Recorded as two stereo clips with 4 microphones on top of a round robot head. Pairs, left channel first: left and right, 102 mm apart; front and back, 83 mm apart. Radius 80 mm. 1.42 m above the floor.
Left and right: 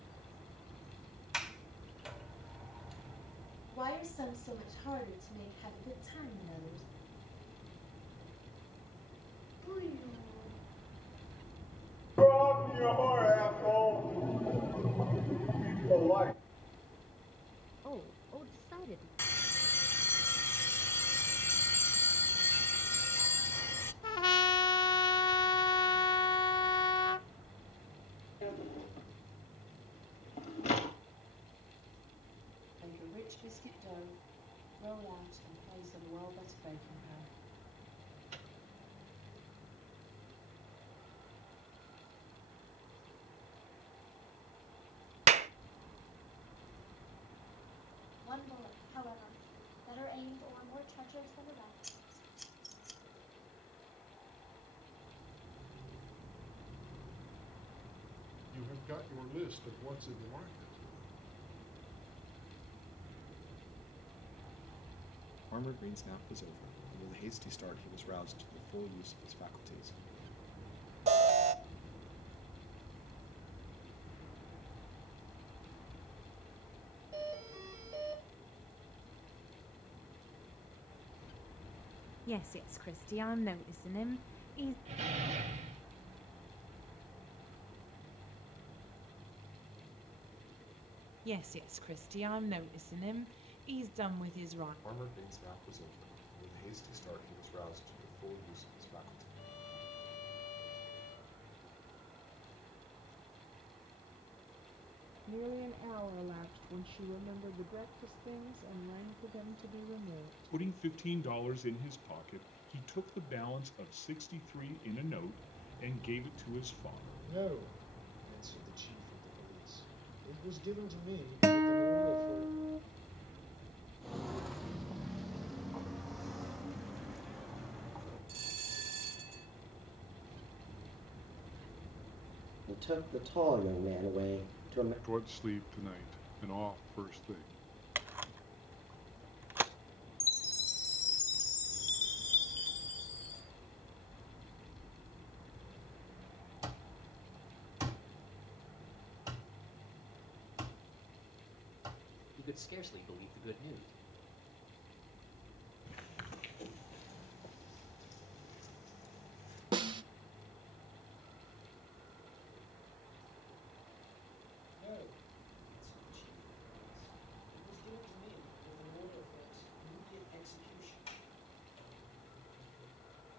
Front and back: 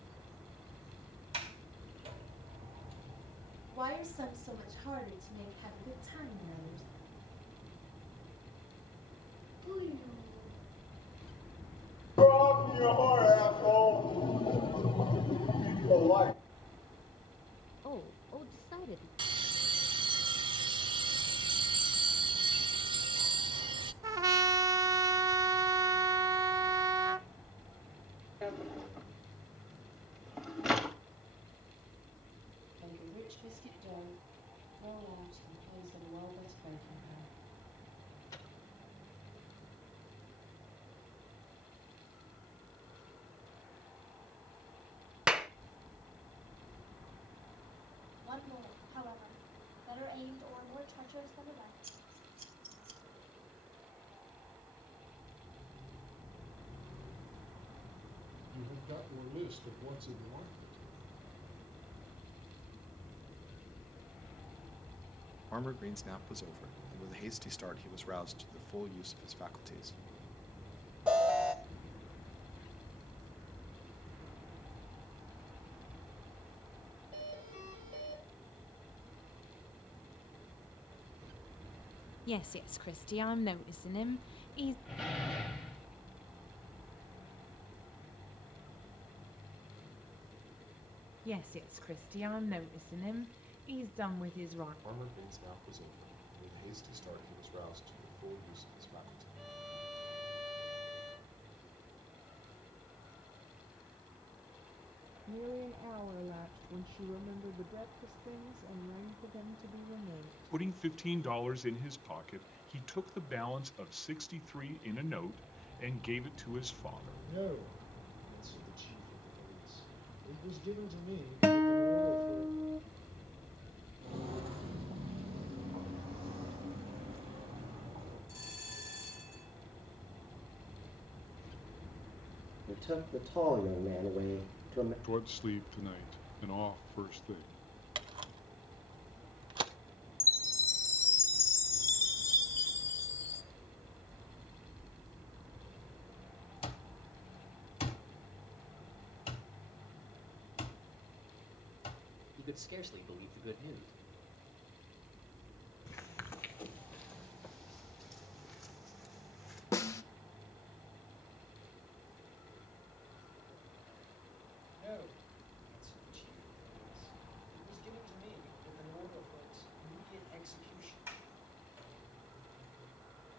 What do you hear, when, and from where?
1.3 s a sliding door: 175° right, 2.5 m
3.7 s a woman speaking: 140° left, 9.5 m
9.6 s a child speaking: 150° left, 7.5 m
12.2 s a shout: 15° left, 0.5 m
17.8 s a woman speaking: 10° left, 0.7 m
19.2 s a bell: 155° left, 0.7 m
24.0 s a trumpet: 135° left, 0.5 m
28.4 s a drawer: 95° left, 3.5 m
32.8 s a woman speaking: 150° right, 8 m
38.3 s a microwave: 65° right, 1.3 m
45.3 s a clap: 100° right, 0.7 m
48.2 s a woman speaking: 140° left, 9 m
51.8 s scissors: straight behind, 3.5 m
58.5 s a man speaking: 165° right, 4 m
65.5 s a man speaking: 85° left, 1.6 m
71.1 s an alarm: 100° right, 0.7 m
77.1 s a doorbell: 150° right, 7 m
82.3 s a woman speaking: 20° left, 0.6 m
84.8 s a door slam: 95° right, 3.5 m
91.2 s a woman speaking: 110° right, 1.3 m
94.8 s a man speaking: 145° left, 4.5 m
99.4 s a violin: 90° left, 3 m
105.3 s a woman speaking: 130° right, 0.8 m
110.5 s a man speaking: 90° left, 1.2 m
117.3 s a man speaking: 135° right, 5 m
121.4 s a guitar: 125° right, 0.6 m
124.0 s footsteps: straight behind, 3 m
128.3 s a bell: 115° right, 4 m
132.7 s a man speaking: 115° right, 3 m
135.0 s a man speaking: straight ahead, 0.6 m
137.9 s a camera shutter: 160° right, 1.0 m
140.2 s a chime: 55° left, 1.5 m
146.6 s an alarm clock: 25° right, 1.5 m
152.4 s a man speaking: 140° left, 3.5 m
155.9 s footsteps: 40° left, 2 m; by 159.6 s 90° left, 5.5 m
159.7 s a snare drum: 55° right, 0.7 m
164.8 s a man speaking: 100° left, 7 m
171.1 s a sliding door: 115° left, 5 m